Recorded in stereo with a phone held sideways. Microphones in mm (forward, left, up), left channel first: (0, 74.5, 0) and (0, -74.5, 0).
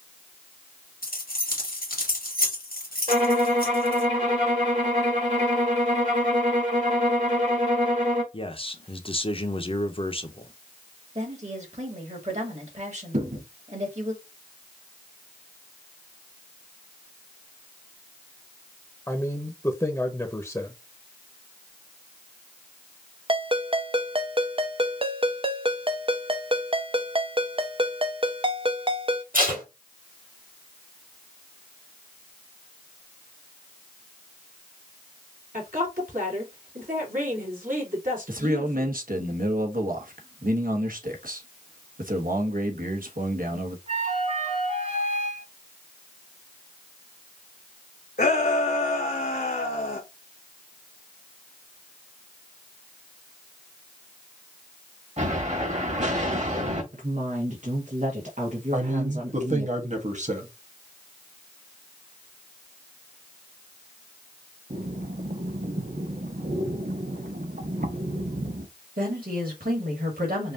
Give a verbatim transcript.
Yes, his decision was irreversible. Vanity is plainly her predominant passion, and if you will... I mean, the thing I've never said. I've got the platter, and that rain has laid the dust. The three old men stood in the middle of the loft, leaning on their sticks, with their long gray beards flowing down over... Ah! Mind, don't let it out of your I hands mean, on the thing I've never said. Vanity is plainly her predominant.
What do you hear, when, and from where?
1.0 s keys jangling: 90° left, 1.5 m
3.1 s a violin: 60° right (ahead or behind), 3 m
8.3 s a man speaking: 40° left (ahead or behind), 0.7 m
11.2 s a woman speaking: 50° right (ahead or behind), 2.5 m
13.1 s a thud: 60° right (ahead or behind), 3 m
19.1 s a man speaking: 15° left (ahead or behind), 0.9 m
23.3 s a ringtone: 35° right (ahead or behind), 0.7 m
29.3 s tape being pulled: 70° right (ahead or behind), 3 m
35.5 s a woman speaking: 70° right (ahead or behind), 2.5 m
38.3 s a man speaking: 75° right (ahead or behind), 1.3 m
43.9 s a flute: 45° right (ahead or behind), 3 m
48.2 s a shout: 65° left (ahead or behind), 0.9 m
55.2 s an explosion: 50° right (ahead or behind), 2.5 m
56.9 s a woman speaking: 55° right (ahead or behind), 1.2 m
58.7 s a man speaking: 55° right (ahead or behind), 1.3 m
64.7 s breathing: 70° right (ahead or behind), 0.8 m
69.0 s a woman speaking: 85° right, 1.9 m